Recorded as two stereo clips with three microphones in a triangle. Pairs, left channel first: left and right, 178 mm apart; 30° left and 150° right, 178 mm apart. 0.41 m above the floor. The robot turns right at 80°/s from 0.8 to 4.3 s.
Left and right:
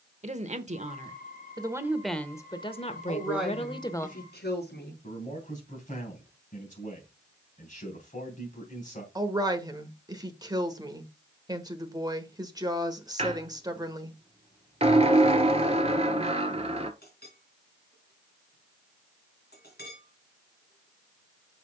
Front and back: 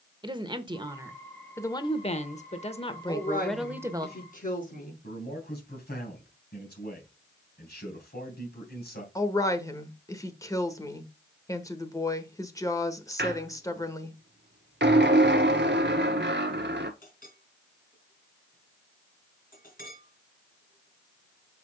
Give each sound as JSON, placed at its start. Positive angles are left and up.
{"t": 0.2, "sound": "a woman speaking", "azimuth_deg": -100, "distance_m": 0.9}
{"t": 3.1, "sound": "a woman speaking", "azimuth_deg": -30, "distance_m": 4.5}
{"t": 5.0, "sound": "a man speaking", "azimuth_deg": 50, "distance_m": 3.0}
{"t": 9.2, "sound": "a woman speaking", "azimuth_deg": -35, "distance_m": 1.2}
{"t": 13.2, "sound": "a squeak", "azimuth_deg": -145, "distance_m": 1.0}
{"t": 17.0, "sound": "a clink", "azimuth_deg": 65, "distance_m": 3.0}